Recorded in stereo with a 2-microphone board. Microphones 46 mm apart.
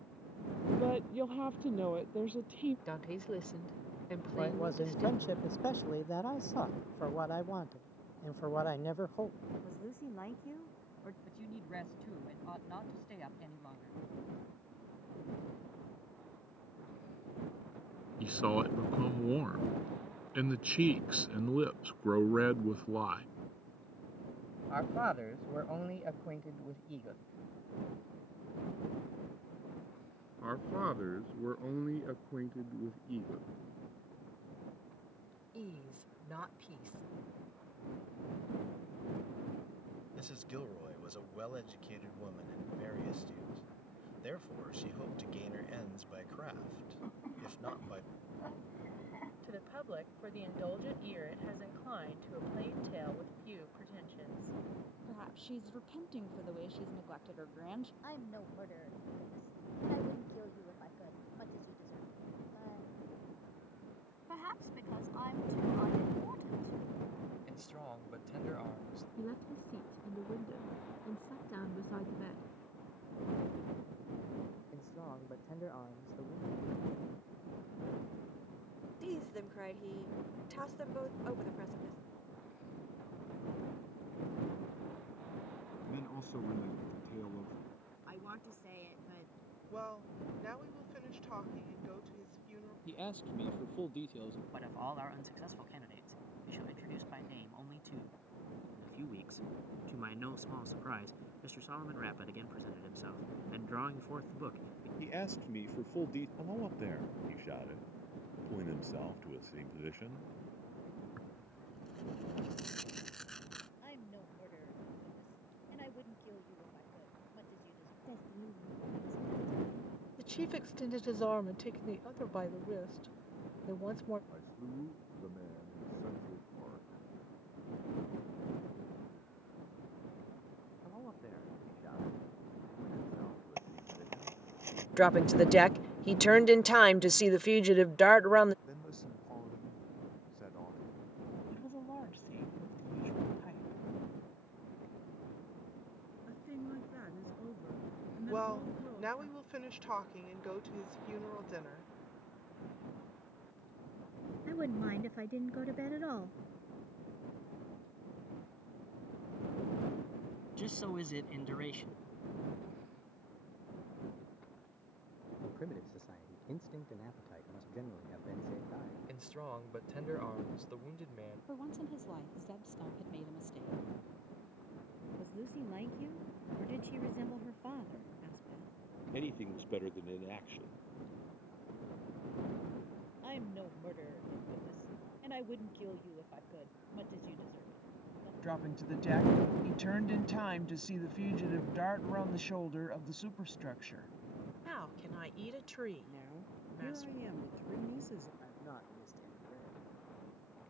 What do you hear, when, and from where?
0.8 s a woman speaking: 35° right (ahead or behind)
2.9 s a woman speaking: 20° left (ahead or behind)
4.4 s a man speaking: 70° left (ahead or behind)
9.6 s a woman speaking: 55° left (ahead or behind)
11.2 s a woman speaking: 20° left (ahead or behind)
18.2 s a man speaking: 30° right (ahead or behind)
24.7 s a man speaking: 25° right (ahead or behind)
30.4 s a man speaking: 25° right (ahead or behind)
35.5 s a woman speaking: 30° right (ahead or behind)
40.1 s a man speaking: 25° right (ahead or behind)
47.0 s laughter: 45° left (ahead or behind)
49.4 s a woman speaking: 45° right (ahead or behind)
55.1 s a woman speaking: 15° right (ahead or behind)
58.0 s a woman speaking: 60° left (ahead or behind)
64.3 s a woman speaking: 55° right (ahead or behind)
67.5 s a man speaking: 5° left (ahead or behind)
69.2 s a woman speaking: 45° left (ahead or behind)
74.7 s a man speaking: 85° left
79.0 s a woman speaking: centre (ahead or behind)
85.9 s a man speaking: 65° left (ahead or behind)
88.1 s a woman speaking: 60° right (ahead or behind)
89.7 s a woman speaking: 20° right (ahead or behind)
92.8 s a man speaking: 30° left (ahead or behind)
94.5 s a man speaking: 60° right (ahead or behind)
98.8 s a man speaking: 65° right (ahead or behind)
105.0 s a man speaking: 80° left
106.4 s a man speaking: 70° right (ahead or behind)
111.2 s tearing paper: 10° left (ahead or behind)
113.8 s a woman speaking: 65° left (ahead or behind)
118.1 s a woman speaking: 85° left
120.2 s a woman speaking: 20° left (ahead or behind)
124.3 s a man speaking: 75° right (ahead or behind)
130.8 s a man speaking: 30° left (ahead or behind)
133.6 s cutlery clinking: 75° right (ahead or behind)
135.0 s a woman speaking: 10° left (ahead or behind)
138.6 s a man speaking: 20° left (ahead or behind)
141.5 s a woman speaking: 50° left (ahead or behind)
146.3 s a woman speaking: 55° right (ahead or behind)
148.3 s a woman speaking: 25° right (ahead or behind)
154.5 s a woman speaking: 60° right (ahead or behind)
160.6 s a man speaking: 25° left (ahead or behind)
165.4 s a man speaking: 20° left (ahead or behind)
169.1 s a man speaking: 25° right (ahead or behind)
171.5 s a woman speaking: 15° left (ahead or behind)
175.2 s a woman speaking: 45° right (ahead or behind)
179.1 s a man speaking: 45° left (ahead or behind)
183.2 s a woman speaking: 55° right (ahead or behind)
188.4 s a woman speaking: 10° left (ahead or behind)
194.7 s a woman speaking: 10° right (ahead or behind)
196.1 s a woman speaking: 65° right (ahead or behind)
198.4 s a man speaking: 85° left